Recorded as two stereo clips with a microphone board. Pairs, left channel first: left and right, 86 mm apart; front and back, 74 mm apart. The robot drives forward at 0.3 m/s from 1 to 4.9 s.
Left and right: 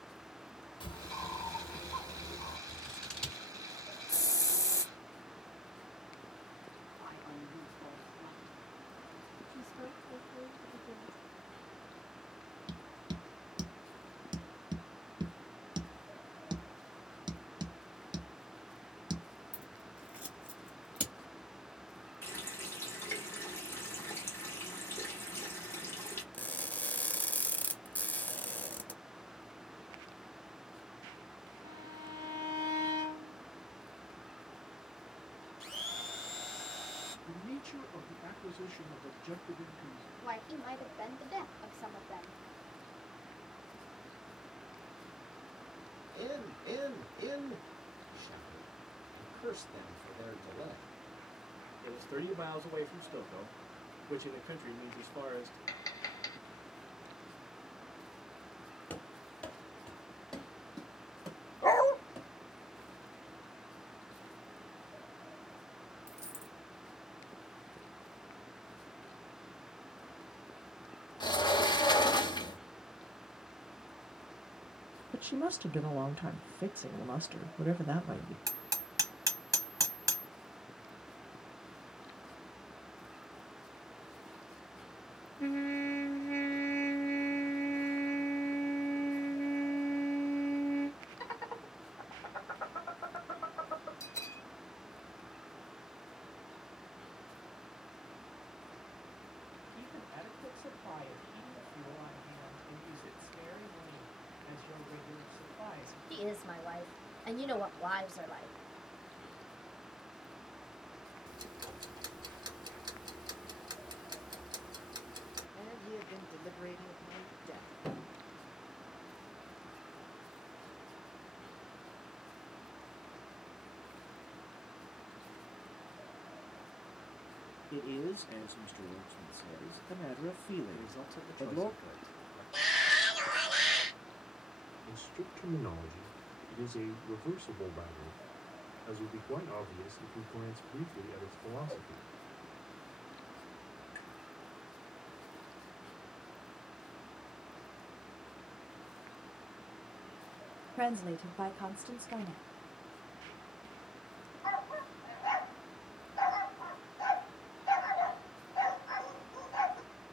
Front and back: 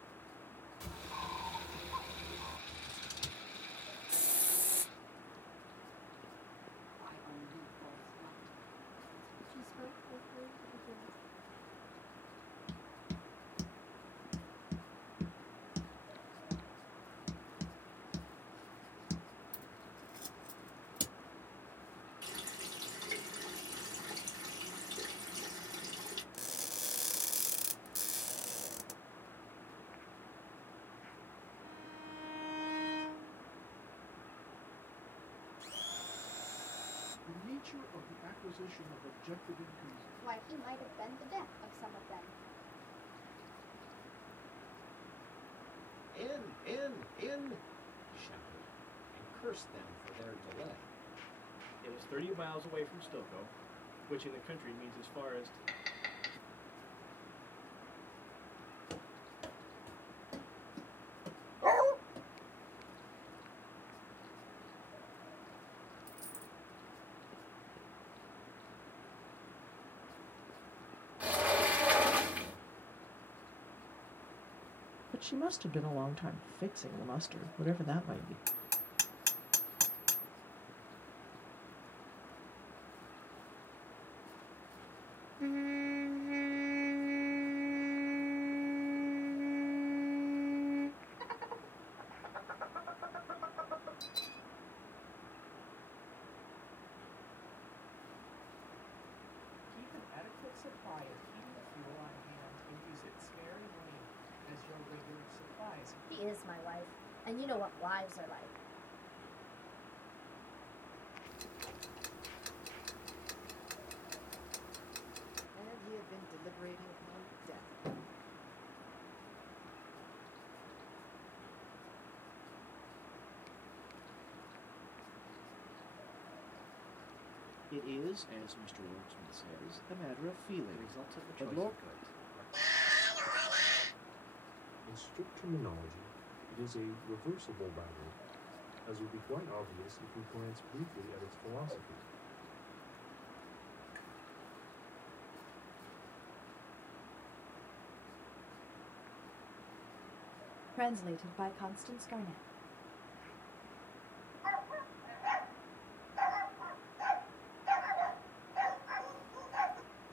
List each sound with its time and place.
0.8 s a bird: 95° left, 0.8 m; by 2.6 s 125° left, 1.0 m
2.7 s scissors: 10° left, 1.2 m
4.1 s a hiss: 105° left, 0.6 m; by 4.9 s 130° left, 0.6 m
7.0 s a woman speaking: 165° right, 1.3 m
9.5 s a woman speaking: 85° right, 1.0 m
12.7 s tapping: 120° right, 0.7 m
19.5 s scissors: 165° right, 1.5 m
22.2 s a running tap: 150° left, 1.1 m
26.3 s crushing: 100° left, 0.5 m
31.6 s a violin: 130° right, 1.0 m
35.6 s a blender: 5° left, 0.8 m
37.3 s a man speaking: 155° left, 0.8 m
40.2 s a woman speaking: straight behind, 1.7 m
46.1 s a man speaking: 110° right, 1.3 m
51.8 s a man speaking: 120° right, 0.8 m
55.7 s tapping: 100° left, 1.0 m
58.9 s running footsteps: 60° left, 0.7 m; by 62.6 s 175° right, 1.9 m
61.6 s a dog barking: 145° left, 0.5 m
66.1 s a dropped coin: 150° right, 1.0 m
71.2 s a sliding door: 110° left, 0.6 m
75.1 s a woman speaking: 130° right, 0.5 m
78.5 s hammering: 140° right, 1.2 m
85.4 s a trumpet: 145° left, 0.9 m
91.2 s laughter: 140° left, 1.6 m
94.0 s a bell: 35° left, 0.5 m
99.7 s a woman speaking: 160° right, 1.5 m
106.1 s a woman speaking: 10° left, 0.8 m
111.3 s ticking: 105° right, 1.3 m
115.6 s a man speaking: 25° left, 0.6 m
117.8 s a thud: straight behind, 1.0 m
127.7 s a man speaking: 120° left, 0.6 m
130.7 s a man speaking: 115° left, 0.7 m
132.5 s a shout: 175° right, 0.7 m
134.9 s a man speaking: 170° left, 1.7 m
141.7 s a whoosh: 175° left, 1.3 m
143.9 s tapping: 135° left, 0.9 m
150.8 s a woman speaking: 135° right, 0.6 m
154.4 s a dog barking: 130° left, 0.7 m